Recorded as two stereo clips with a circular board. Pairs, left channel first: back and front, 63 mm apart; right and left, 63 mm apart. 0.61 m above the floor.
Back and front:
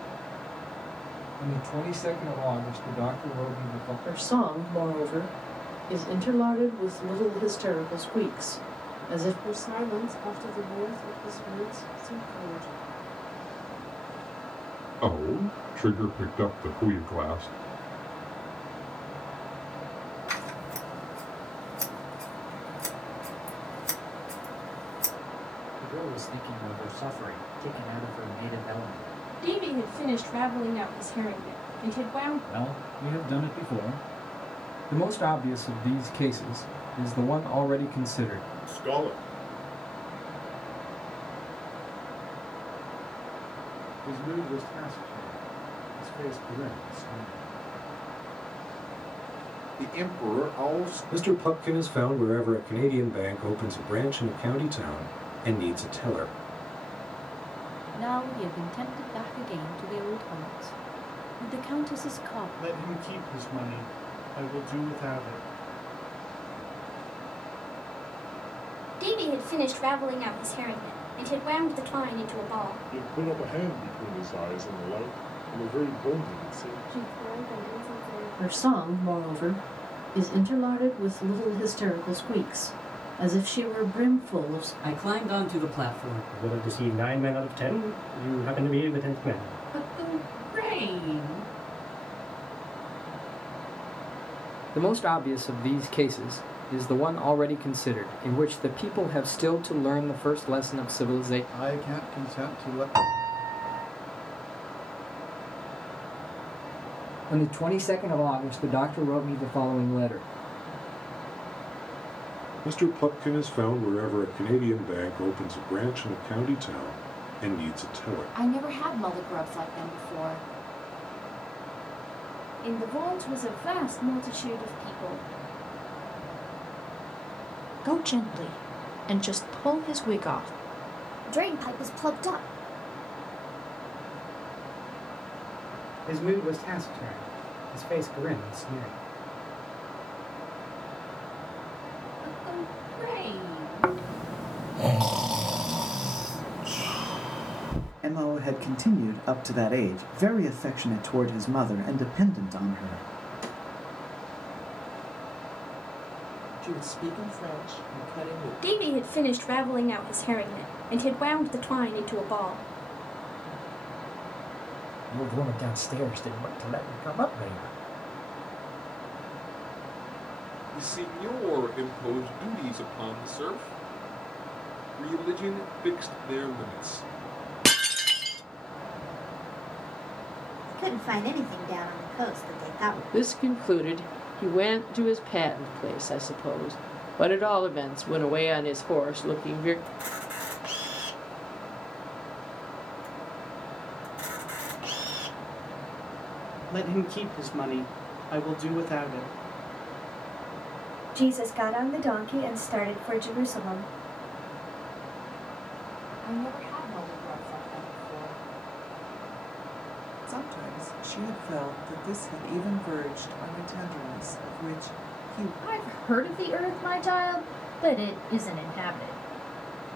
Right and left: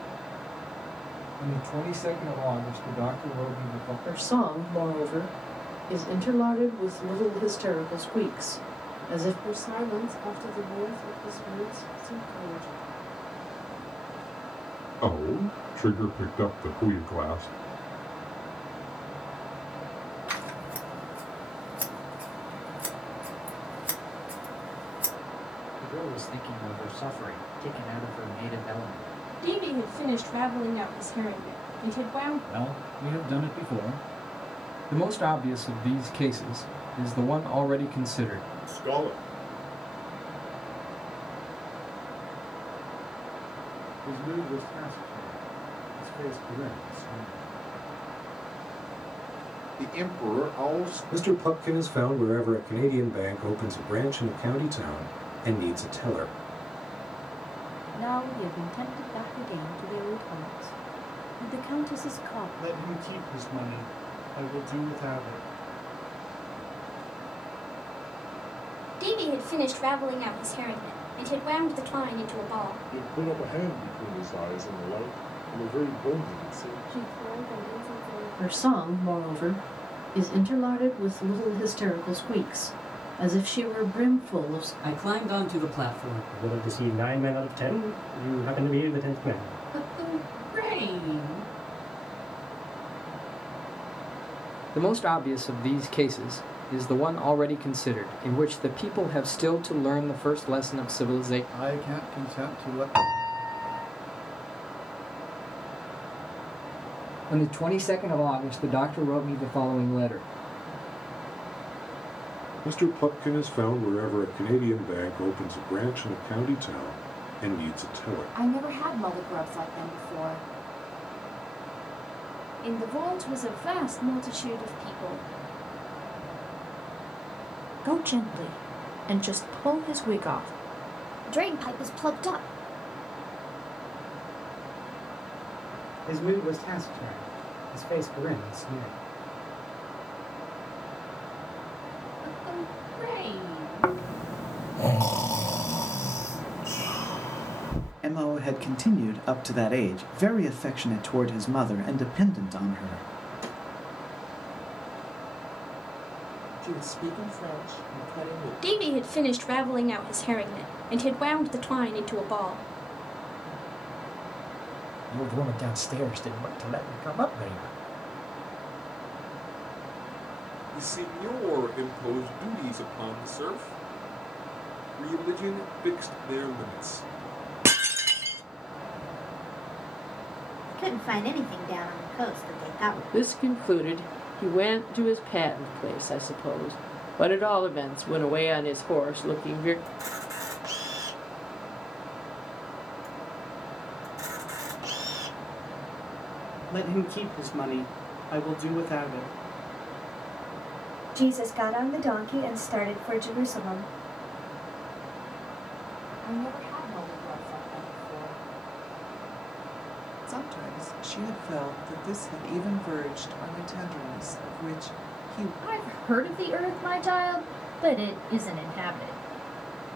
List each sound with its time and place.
1.4 s a man speaking: 80° left, 1.2 m
4.0 s a woman speaking: 40° left, 2.5 m
9.4 s a woman speaking: 35° left, 2.5 m
15.0 s a man speaking: 70° right, 1.8 m
20.3 s scissors: 30° left, 3 m
25.8 s a man speaking: 15° right, 1.1 m
29.4 s a woman speaking: 65° left, 2.0 m
32.5 s a man speaking: 135° left, 0.7 m
34.9 s a man speaking: straight behind, 0.8 m
38.7 s a man speaking: 65° left, 2.5 m
44.0 s a man speaking: 70° left, 0.8 m
49.8 s a man speaking: 35° left, 0.9 m
51.1 s a man speaking: 60° left, 1.7 m
58.0 s a woman speaking: 100° right, 0.8 m
62.6 s a man speaking: 60° left, 1.9 m
69.0 s a woman speaking: 50° left, 2.5 m
72.9 s a man speaking: 105° right, 1.2 m
76.9 s a woman speaking: 35° left, 1.4 m
78.4 s a woman speaking: 30° left, 1.4 m
84.8 s a man speaking: 50° left, 3 m
86.3 s a man speaking: 55° left, 1.8 m
89.7 s a woman speaking: 60° left, 3 m
94.8 s a man speaking: 145° right, 0.6 m
101.5 s a man speaking: 130° left, 0.7 m
103.0 s a piano: 20° left, 1.6 m
107.3 s a man speaking: 150° right, 0.7 m
112.7 s a man speaking: 115° right, 0.6 m
118.3 s a woman speaking: 95° left, 1.1 m
122.6 s a woman speaking: 160° left, 1.0 m
127.8 s a woman speaking: 110° left, 0.6 m
131.3 s a woman speaking: 20° left, 0.9 m
136.1 s a man speaking: 85° right, 1.8 m
142.2 s a woman speaking: 50° left, 3 m
143.8 s snoring: 80° right, 0.7 m
148.0 s a man speaking: straight ahead, 0.8 m
153.4 s a snare drum: 45° left, 2.5 m
156.6 s a woman speaking: 70° left, 1.9 m
158.6 s a woman speaking: 165° right, 0.7 m
165.1 s a man speaking: 175° right, 0.8 m
170.7 s a man speaking: 60° left, 0.8 m
177.7 s dishes clattering: 95° left, 0.5 m
180.7 s a woman speaking: 25° right, 1.3 m
183.1 s a woman speaking: 125° right, 0.6 m
189.8 s a camera shutter: 60° left, 2 m
196.7 s a man speaking: 115° right, 1.0 m
201.2 s a woman speaking: 50° left, 3 m
206.2 s a woman speaking: 65° left, 2.0 m
210.3 s a woman speaking: 15° left, 0.9 m
215.6 s a woman speaking: 135° left, 0.6 m